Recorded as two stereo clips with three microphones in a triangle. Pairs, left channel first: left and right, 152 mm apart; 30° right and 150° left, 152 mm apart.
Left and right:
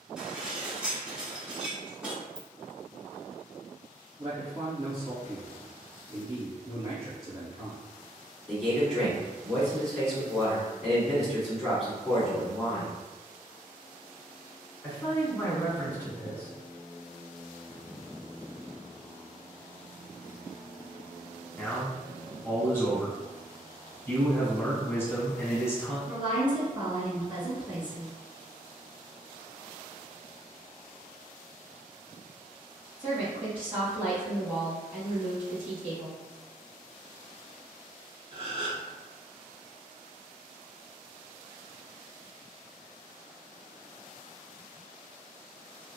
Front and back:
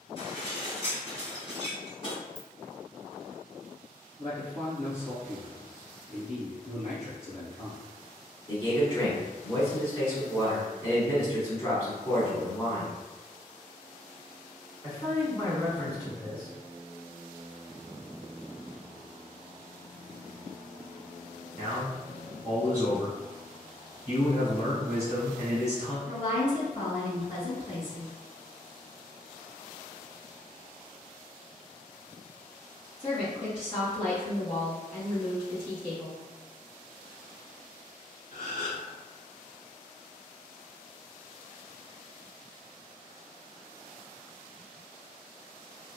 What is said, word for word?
But I found no salty. Indeed, no nitrates of any kind. They gave it a drink, moistened his face with water, and administered some drops of cordial and wine. I find my reference to this. Now, all is over. You have learned wisdom, and it is time. The lines have fallen in pleasant places. Servant clicked soft light from the wall and removed the tea table.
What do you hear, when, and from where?
0.2 s dishes clattering: 10° right, 1.1 m
2.4 s a ringtone: 5° right, 1.2 m
4.2 s a man speaking: 40° right, 1.6 m
8.5 s a man speaking: straight ahead, 1.4 m
14.8 s a man speaking: 20° left, 1.9 m
21.6 s a man speaking: 125° left, 1.0 m
26.1 s a woman speaking: 25° right, 1.8 m
33.0 s a woman speaking: 20° right, 1.7 m
38.3 s a gasp: 45° right, 0.6 m